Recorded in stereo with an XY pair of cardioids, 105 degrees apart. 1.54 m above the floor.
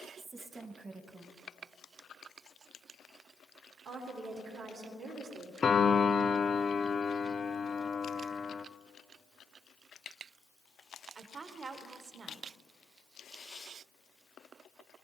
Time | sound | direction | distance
0.2 | a woman speaking | 35° right | 1.6 m
3.9 | a woman speaking | 70° right | 3.5 m
5.6 | a piano | 35° left | 0.5 m
11.2 | a woman speaking | 45° right | 1.3 m